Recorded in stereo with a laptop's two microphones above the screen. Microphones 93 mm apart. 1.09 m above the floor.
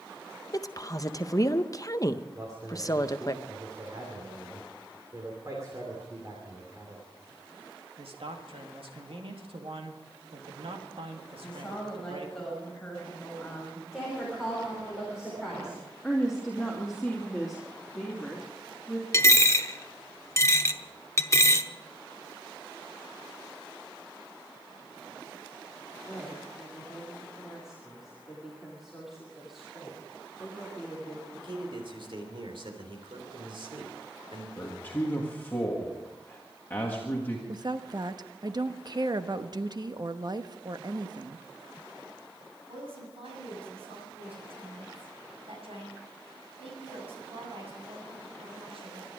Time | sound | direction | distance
0.5 | a woman speaking | 40° left (ahead or behind) | 0.6 m
2.3 | a man speaking | 40° right (ahead or behind) | 2.5 m
8.0 | a man speaking | 75° right (ahead or behind) | 1.8 m
11.4 | a woman speaking | 10° left (ahead or behind) | 6 m
13.9 | a woman speaking | 5° right (ahead or behind) | 4 m
16.0 | a woman speaking | centre (ahead or behind) | 2.5 m
19.1 | a dropped coin | 35° left (ahead or behind) | 0.8 m
26.1 | a woman speaking | 5° right (ahead or behind) | 2.5 m
31.3 | a man speaking | 65° right (ahead or behind) | 3 m
34.6 | a man speaking | 20° left (ahead or behind) | 1.6 m
37.5 | a woman speaking | 45° right (ahead or behind) | 1.0 m
42.7 | a woman speaking | 85° right | 6.5 m